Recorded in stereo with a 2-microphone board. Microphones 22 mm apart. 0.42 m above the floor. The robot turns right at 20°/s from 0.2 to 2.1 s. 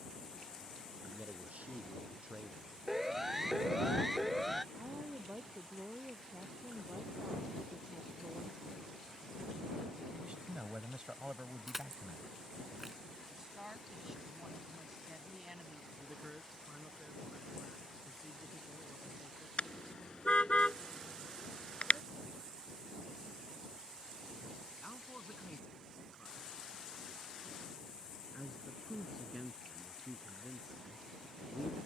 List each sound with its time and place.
1.0 s a man speaking: 85° right; by 2.8 s 65° right (ahead or behind)
2.9 s a siren: 15° right (ahead or behind); by 4.7 s centre (ahead or behind)
4.8 s a woman speaking: 80° right
10.1 s a man speaking: 50° right (ahead or behind)
11.7 s crushing: 15° right (ahead or behind)
13.3 s a woman speaking: 20° right (ahead or behind)
15.9 s a man speaking: 5° left (ahead or behind)
19.6 s a car horn: 55° left (ahead or behind)
24.8 s a man speaking: 50° left (ahead or behind)
28.3 s a man speaking: 10° left (ahead or behind)